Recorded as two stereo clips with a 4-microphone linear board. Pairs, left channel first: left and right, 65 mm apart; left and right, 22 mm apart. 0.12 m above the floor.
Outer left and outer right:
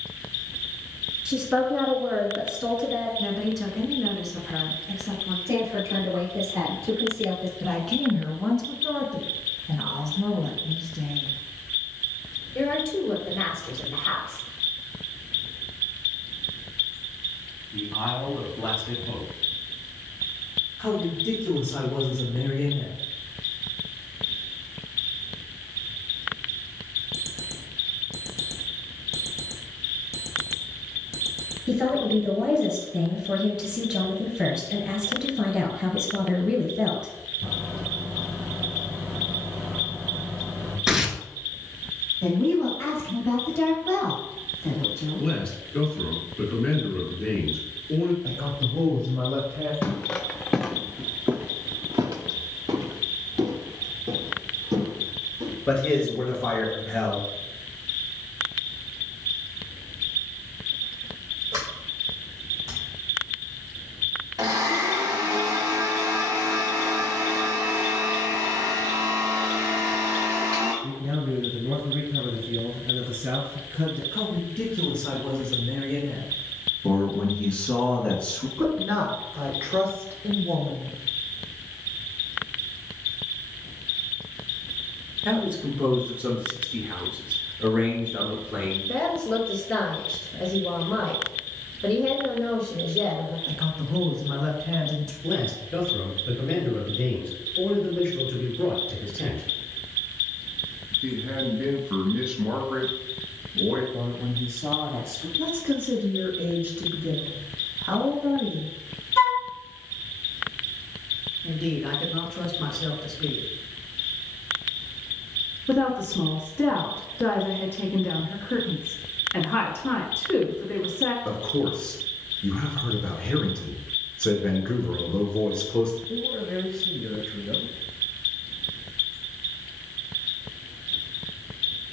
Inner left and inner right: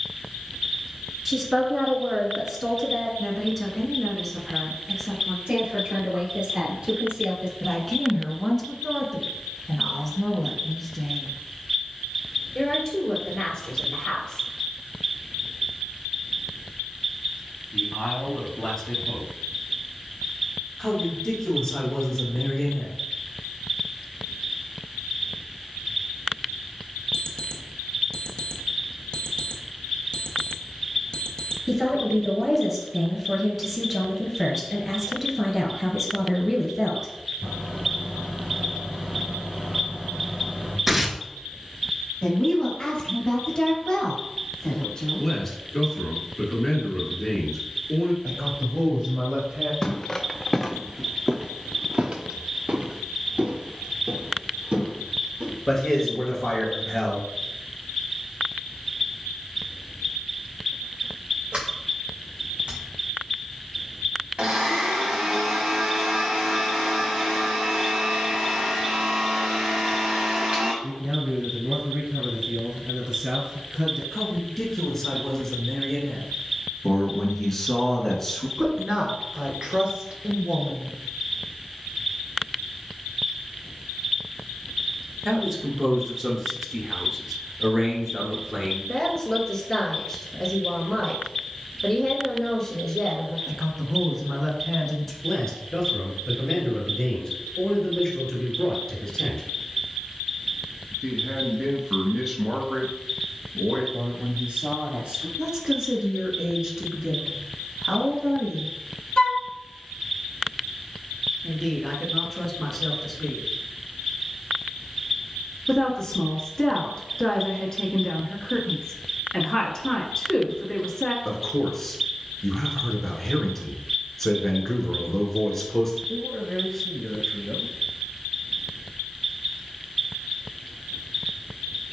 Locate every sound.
1.2 s a woman speaking: 15° right (ahead or behind), 1.1 m
3.2 s a woman speaking: centre (ahead or behind), 1.1 m
5.5 s a woman speaking: 55° right (ahead or behind), 2 m
7.6 s a woman speaking: 5° left (ahead or behind), 1.1 m
12.6 s a woman speaking: 30° left (ahead or behind), 1.7 m
17.7 s a man speaking: 25° left (ahead or behind), 1.8 m
20.8 s a man speaking: 30° left (ahead or behind), 1.8 m
27.1 s an alarm clock: 55° left (ahead or behind), 0.8 m
31.7 s a woman speaking: 10° right (ahead or behind), 1.7 m
37.4 s a microwave: 55° right (ahead or behind), 2 m
40.9 s tearing paper: 10° right (ahead or behind), 0.7 m
42.2 s a woman speaking: 35° left (ahead or behind), 2.0 m
45.2 s a man speaking: 20° left (ahead or behind), 1.6 m
48.2 s a man speaking: 45° right (ahead or behind), 2.5 m
49.8 s footsteps: 30° left (ahead or behind), 0.9 m; by 55.5 s 75° right (ahead or behind), 2.5 m
55.7 s a man speaking: 15° left (ahead or behind), 1.7 m
61.5 s a sliding door: 75° right (ahead or behind), 2.5 m
64.4 s a blender: 85° right, 2 m
70.8 s a man speaking: 35° right (ahead or behind), 1.4 m
74.1 s a man speaking: 15° left (ahead or behind), 1.5 m
76.8 s a man speaking: 20° left (ahead or behind), 1.2 m
78.6 s a woman speaking: 40° right (ahead or behind), 1.4 m
85.2 s a man speaking: 20° right (ahead or behind), 1.5 m
88.9 s a woman speaking: 15° left (ahead or behind), 1.5 m
93.5 s a man speaking: 10° left (ahead or behind), 1.3 m
95.2 s a man speaking: 30° left (ahead or behind), 2 m
100.9 s a man speaking: 15° right (ahead or behind), 1.1 m
103.9 s a man speaking: 50° right (ahead or behind), 2 m
105.4 s a woman speaking: 30° right (ahead or behind), 1.3 m
109.2 s a flute: 50° left (ahead or behind), 0.6 m
111.4 s a man speaking: 10° left (ahead or behind), 1.3 m
115.7 s a woman speaking: 35° left (ahead or behind), 1.4 m
121.2 s a man speaking: 15° left (ahead or behind), 1.2 m
126.1 s a man speaking: 10° left (ahead or behind), 1.3 m